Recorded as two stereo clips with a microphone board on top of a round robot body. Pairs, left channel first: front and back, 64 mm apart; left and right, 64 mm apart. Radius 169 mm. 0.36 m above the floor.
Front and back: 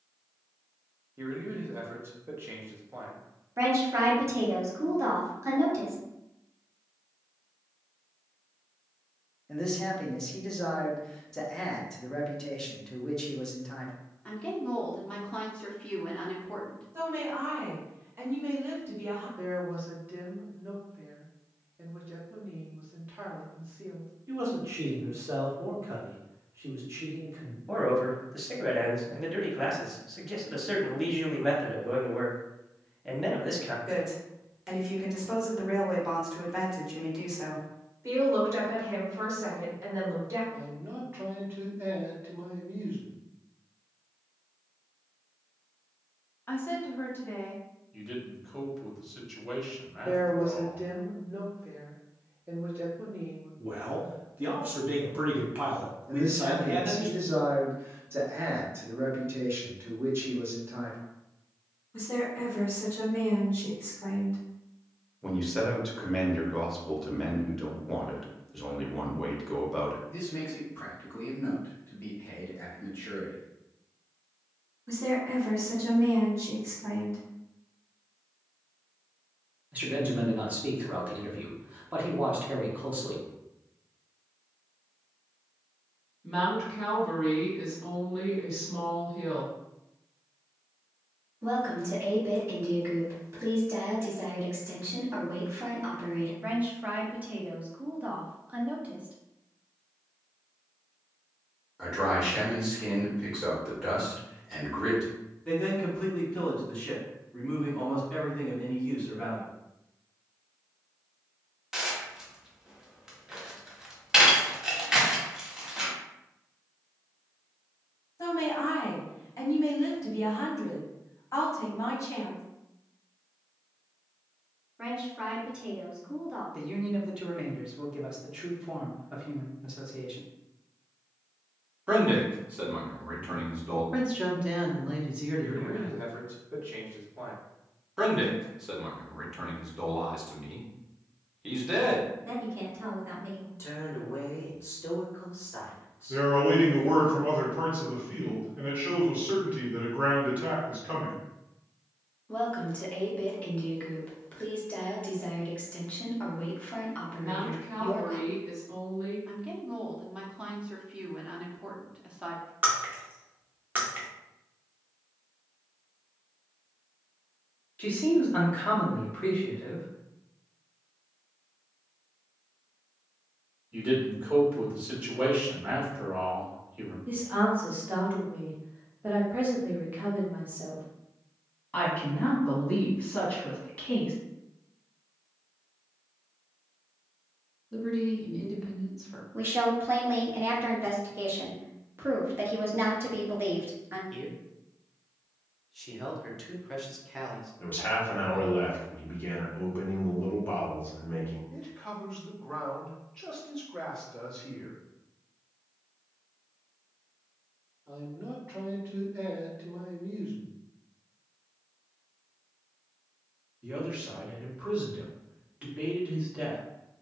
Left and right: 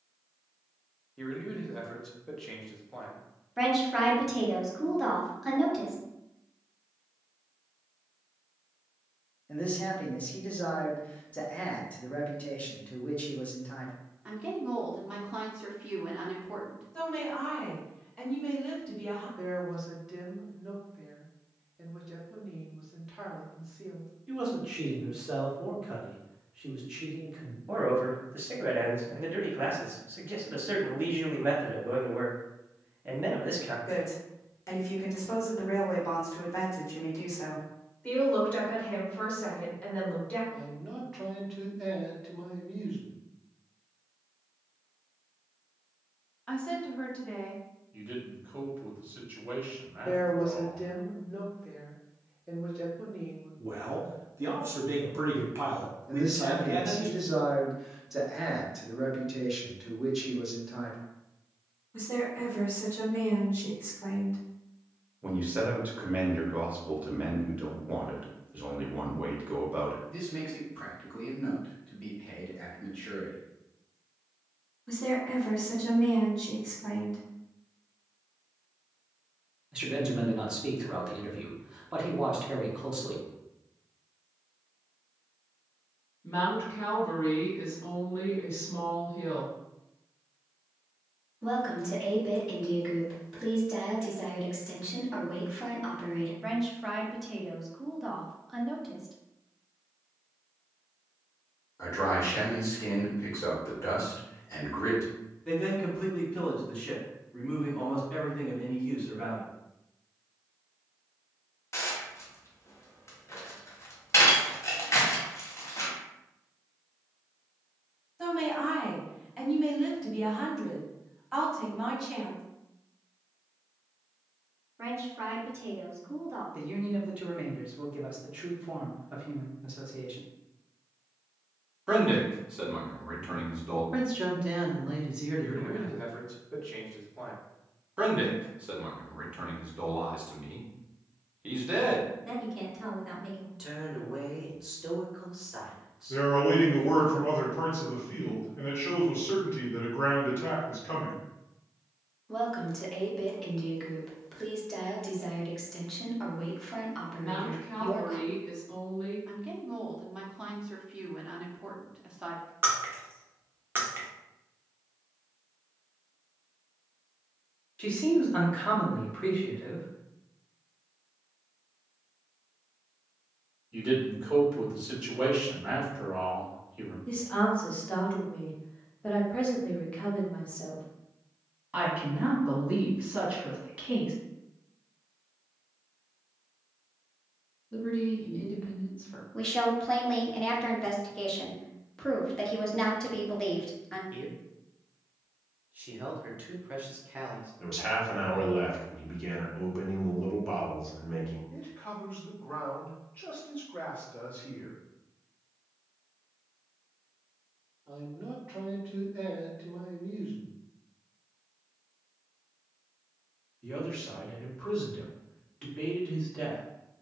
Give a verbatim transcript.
French fried potatoes cooled off, unnoticed. And this happiness he desired to add to the reputation to which he was entitled. I'm getting old and my clients are few and unimportant. So may I, and you may live to be a hun. There was a dim nook there, in which Eponine was entirely concealed. She wasn't cheating herself or Cuddy. She was cheating Camille. Moreover, the cigarette ends and the dirty glasses suggested a certain leisurely method of going to work. And men of this kind. Good. And if you can dispose of the railway bonds to advantage, you may do so. Theo looked up at him for a second and then looked down. I'm not trying to add to my amusement. I said to her today, You didn't cope with the situation after There was all. a dim nook there, in which Eponine was. Well, the officer being a pretty good pilot, And we this decided to have happiness him. he desired to add to the reputation to which he was entitled. Was there ever such a man? She exclaimed. When you set out to commend your gospel to men who don't want it, there's only one way to go about it. This makes it practically of note to be paid at maturity. Was there ever such a man? She exclaimed. Mister Benjamin did not speak throughout the interview, but he watched Harry closely. Mount Calvary is only a small hill. Welcome to eight bit India Group. Please dial desired extension or wait for an operator. French fried potatoes cooled off, unnoticed. A dry chamois skin picks up the dust and grit. They then completely pillaged the ship, removing almost everything of any use or value. So may I, and you may live to be a hundred. I'll take my chance. French fried potatoes cooled off. The union of the two remainders will give us the true form of human association. Prendick, said Montgomery, turning his dull. Prince jumped down and laid his ear to the ground. He renewed his efforts, but changed his plan. Prendick, said Montgomery, turning his dull eyes to me. He's dead. That you can't tell without making. Turned away in stoical silence. They are awaiting the word from other parts of the field, and it shows with certainty that a ground attack is coming. Welcome to eight bit India Group. Please dial desired extension or wait for an operator. Mount Calvary is only. I'm getting old and my clients are few and unimportant aside from. She seems uncommonly appreciative. You didn't cope with the situation after all, he remarked. This answer startled me, but I presently recovered myself. I cannot believe such was the case. Liberty and independence for. We showed plainly, and after investigation, proved that he was not to be believed. On here, she held her two precious Callies. There was half an hour left when he began opening the little bottles and making. It covers the ground just as grass does here. I'm not trying to add to my amusement. The other side had imprisoned him, debated his death,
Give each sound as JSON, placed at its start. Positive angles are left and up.
{"t": 1.2, "sound": "a man speaking", "azimuth_deg": 170, "distance_m": 0.9}
{"t": 3.6, "sound": "a woman speaking", "azimuth_deg": 180, "distance_m": 1.1}
{"t": 9.5, "sound": "a man speaking", "azimuth_deg": 65, "distance_m": 0.8}
{"t": 14.2, "sound": "a woman speaking", "azimuth_deg": -45, "distance_m": 0.8}
{"t": 16.9, "sound": "a woman speaking", "azimuth_deg": 155, "distance_m": 1.8}
{"t": 19.4, "sound": "a woman speaking", "azimuth_deg": -165, "distance_m": 1.1}
{"t": 24.3, "sound": "a man speaking", "azimuth_deg": -170, "distance_m": 1.1}
{"t": 27.7, "sound": "a man speaking", "azimuth_deg": -90, "distance_m": 1.1}
{"t": 33.9, "sound": "a woman speaking", "azimuth_deg": 95, "distance_m": 1.2}
{"t": 38.0, "sound": "a woman speaking", "azimuth_deg": 150, "distance_m": 1.6}
{"t": 40.5, "sound": "a man speaking", "azimuth_deg": -175, "distance_m": 1.2}
{"t": 46.5, "sound": "a woman speaking", "azimuth_deg": 25, "distance_m": 0.9}
{"t": 47.9, "sound": "a man speaking", "azimuth_deg": -90, "distance_m": 1.1}
{"t": 50.0, "sound": "a woman speaking", "azimuth_deg": 170, "distance_m": 1.3}
{"t": 53.6, "sound": "a man speaking", "azimuth_deg": -120, "distance_m": 1.2}
{"t": 56.1, "sound": "a man speaking", "azimuth_deg": -175, "distance_m": 1.1}
{"t": 61.9, "sound": "a woman speaking", "azimuth_deg": 55, "distance_m": 1.7}
{"t": 65.2, "sound": "a man speaking", "azimuth_deg": -85, "distance_m": 1.0}
{"t": 70.1, "sound": "a man speaking", "azimuth_deg": 20, "distance_m": 1.6}
{"t": 74.9, "sound": "a woman speaking", "azimuth_deg": 175, "distance_m": 1.8}
{"t": 79.7, "sound": "a man speaking", "azimuth_deg": -155, "distance_m": 1.0}
{"t": 86.2, "sound": "a woman speaking", "azimuth_deg": 95, "distance_m": 1.7}
{"t": 91.4, "sound": "a woman speaking", "azimuth_deg": -170, "distance_m": 1.7}
{"t": 96.4, "sound": "a woman speaking", "azimuth_deg": -175, "distance_m": 0.9}
{"t": 101.8, "sound": "a man speaking", "azimuth_deg": 90, "distance_m": 1.3}
{"t": 105.5, "sound": "a man speaking", "azimuth_deg": 45, "distance_m": 1.5}
{"t": 111.7, "sound": "dishes clattering", "azimuth_deg": 100, "distance_m": 0.8}
{"t": 118.2, "sound": "a woman speaking", "azimuth_deg": 0, "distance_m": 1.4}
{"t": 124.8, "sound": "a woman speaking", "azimuth_deg": -110, "distance_m": 1.3}
{"t": 126.5, "sound": "a man speaking", "azimuth_deg": -120, "distance_m": 0.9}
{"t": 131.9, "sound": "a man speaking", "azimuth_deg": -155, "distance_m": 1.2}
{"t": 133.9, "sound": "a woman speaking", "azimuth_deg": -140, "distance_m": 0.8}
{"t": 135.4, "sound": "a man speaking", "azimuth_deg": 170, "distance_m": 1.6}
{"t": 138.0, "sound": "a man speaking", "azimuth_deg": -110, "distance_m": 1.0}
{"t": 142.2, "sound": "a woman speaking", "azimuth_deg": -175, "distance_m": 0.9}
{"t": 143.6, "sound": "a woman speaking", "azimuth_deg": -10, "distance_m": 1.6}
{"t": 146.1, "sound": "a man speaking", "azimuth_deg": 120, "distance_m": 1.2}
{"t": 152.3, "sound": "a woman speaking", "azimuth_deg": 15, "distance_m": 1.0}
{"t": 157.2, "sound": "a woman speaking", "azimuth_deg": 160, "distance_m": 1.8}
{"t": 159.3, "sound": "a woman speaking", "azimuth_deg": -140, "distance_m": 0.9}
{"t": 162.6, "sound": "breaking glass", "azimuth_deg": -130, "distance_m": 0.8}
{"t": 167.8, "sound": "a man speaking", "azimuth_deg": 40, "distance_m": 1.3}
{"t": 173.7, "sound": "a man speaking", "azimuth_deg": -150, "distance_m": 1.5}
{"t": 177.1, "sound": "a woman speaking", "azimuth_deg": 145, "distance_m": 1.0}
{"t": 181.7, "sound": "a woman speaking", "azimuth_deg": -40, "distance_m": 1.4}
{"t": 187.7, "sound": "a woman speaking", "azimuth_deg": 90, "distance_m": 1.0}
{"t": 189.3, "sound": "a woman speaking", "azimuth_deg": 165, "distance_m": 0.9}
{"t": 194.1, "sound": "a man speaking", "azimuth_deg": -85, "distance_m": 0.9}
{"t": 197.6, "sound": "a man speaking", "azimuth_deg": 10, "distance_m": 1.0}
{"t": 201.5, "sound": "a man speaking", "azimuth_deg": 65, "distance_m": 1.2}
{"t": 207.9, "sound": "a man speaking", "azimuth_deg": -145, "distance_m": 1.4}
{"t": 213.6, "sound": "a man speaking", "azimuth_deg": 145, "distance_m": 1.4}